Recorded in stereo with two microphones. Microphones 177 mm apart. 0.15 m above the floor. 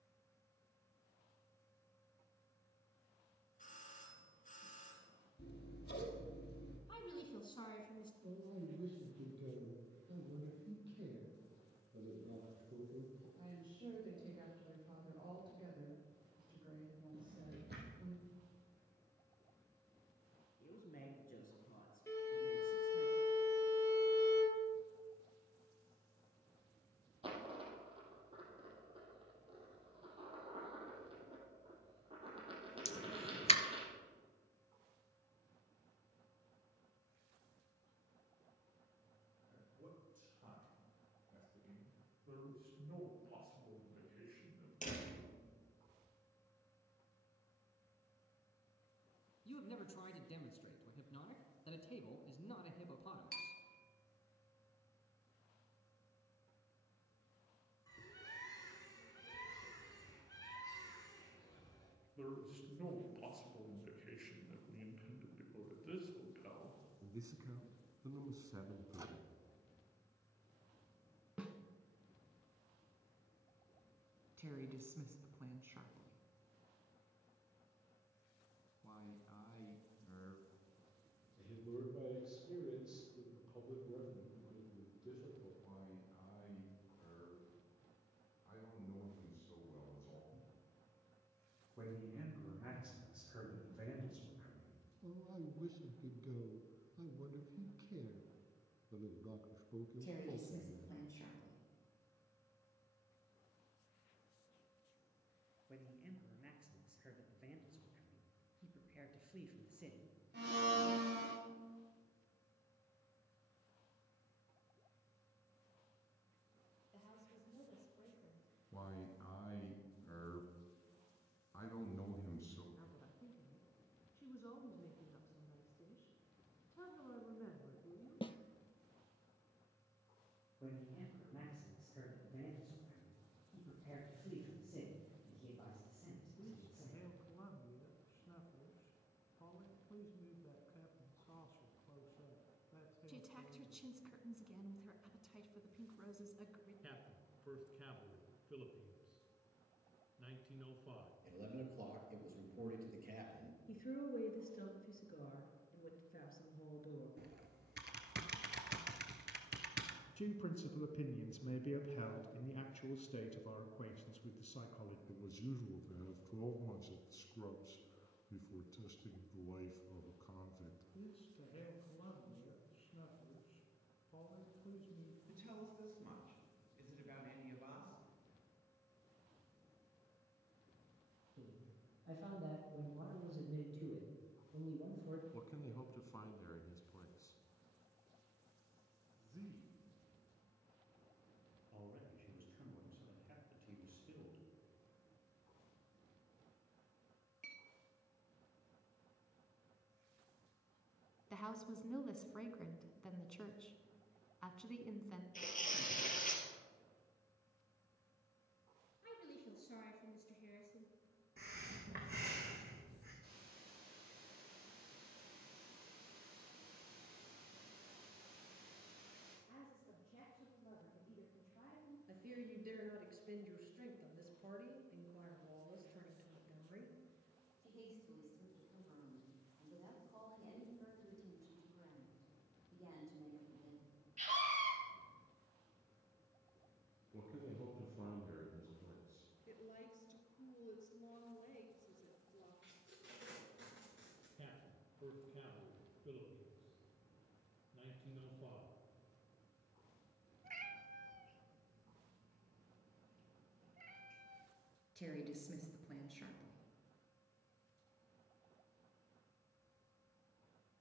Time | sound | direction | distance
3.6 | a doorbell | 45° left (ahead or behind) | 2.5 m
5.4 | scissors | 75° left (ahead or behind) | 2 m
6.9 | a woman speaking | 25° left (ahead or behind) | 1.8 m
8.2 | a man speaking | 75° right (ahead or behind) | 6 m
13.4 | a woman speaking | 25° right (ahead or behind) | 7 m
17.1 | a drawer | 65° right (ahead or behind) | 3.5 m
20.6 | a man speaking | 50° left (ahead or behind) | 2.5 m
22.1 | a violin | 15° left (ahead or behind) | 1.5 m
27.2 | a dropped coin | 30° right (ahead or behind) | 2.5 m
32.9 | a pop | 35° left (ahead or behind) | 0.7 m
39.5 | a man speaking | 45° right (ahead or behind) | 4.5 m
42.2 | a man speaking | 55° right (ahead or behind) | 6.5 m
44.8 | a door slam | 45° left (ahead or behind) | 2.5 m
49.5 | a man speaking | 35° left (ahead or behind) | 1.2 m
53.3 | a bell | 60° left (ahead or behind) | 1.6 m
57.9 | a bird | 20° left (ahead or behind) | 1.6 m
62.2 | a man speaking | centre (ahead or behind) | 3 m
67.0 | a man speaking | 20° right (ahead or behind) | 1.1 m
68.9 | a microwave | 20° right (ahead or behind) | 0.8 m
71.4 | a snare drum | 5° right (ahead or behind) | 1.0 m
74.4 | a woman speaking | 15° right (ahead or behind) | 1.1 m
78.8 | a man speaking | 15° left (ahead or behind) | 1.4 m
81.4 | a man speaking | 5° right (ahead or behind) | 6 m
85.6 | a man speaking | 15° left (ahead or behind) | 6.5 m
90.3 | a cupboard door | 65° right (ahead or behind) | 3 m
91.8 | a man speaking | 5° right (ahead or behind) | 6.5 m
95.0 | a man speaking | 20° right (ahead or behind) | 1.1 m
100.0 | a woman speaking | 15° left (ahead or behind) | 3.5 m
105.7 | a man speaking | 5° right (ahead or behind) | 2.5 m
110.3 | a blender | 70° right (ahead or behind) | 4.5 m
116.9 | a woman speaking | centre (ahead or behind) | 4.5 m
118.7 | a man speaking | 15° left (ahead or behind) | 1.7 m
122.8 | a woman speaking | 15° left (ahead or behind) | 1.4 m
128.2 | a snare drum | 30° left (ahead or behind) | 0.5 m
130.6 | a man speaking | centre (ahead or behind) | 5.5 m
136.4 | a man speaking | 15° left (ahead or behind) | 1.1 m
143.1 | a woman speaking | centre (ahead or behind) | 1.3 m
146.8 | a man speaking | 5° right (ahead or behind) | 1.6 m
151.2 | a man speaking | 50° right (ahead or behind) | 3.5 m
153.7 | a woman speaking | 50° left (ahead or behind) | 2.5 m
157.2 | typing on a keyboard | 65° right (ahead or behind) | 1.0 m
160.2 | a man speaking | 40° left (ahead or behind) | 1.3 m
165.1 | a man speaking | 20° left (ahead or behind) | 1.0 m
170.9 | a man speaking | 35° left (ahead or behind) | 1.9 m
175.3 | a woman speaking | 50° right (ahead or behind) | 3 m
181.4 | a man speaking | 75° right (ahead or behind) | 6 m
185.3 | a man speaking | 20° left (ahead or behind) | 1.0 m
189.2 | a man speaking | 20° right (ahead or behind) | 1.6 m
191.7 | a man speaking | 55° right (ahead or behind) | 4 m
197.4 | a clink | 50° right (ahead or behind) | 2 m
201.3 | a woman speaking | 5° left (ahead or behind) | 1.1 m
205.3 | tearing paper | 50° left (ahead or behind) | 1.9 m
209.0 | a woman speaking | 60° left (ahead or behind) | 2.5 m
211.4 | breathing | 60° right (ahead or behind) | 3 m
213.2 | a hiss | 60° right (ahead or behind) | 5 m
219.5 | a woman speaking | 40° left (ahead or behind) | 3.5 m
222.1 | a woman speaking | 55° right (ahead or behind) | 3 m
227.6 | a woman speaking | 15° right (ahead or behind) | 6 m
234.2 | a scream | 40° right (ahead or behind) | 1.7 m
237.1 | a man speaking | 15° right (ahead or behind) | 2.5 m
239.5 | a woman speaking | 45° left (ahead or behind) | 1.9 m
242.6 | tape being pulled | 80° right | 4 m
244.4 | a man speaking | 35° right (ahead or behind) | 2 m
250.4 | a cat meowing | 50° right (ahead or behind) | 0.7 m
254.9 | a woman speaking | centre (ahead or behind) | 2.5 m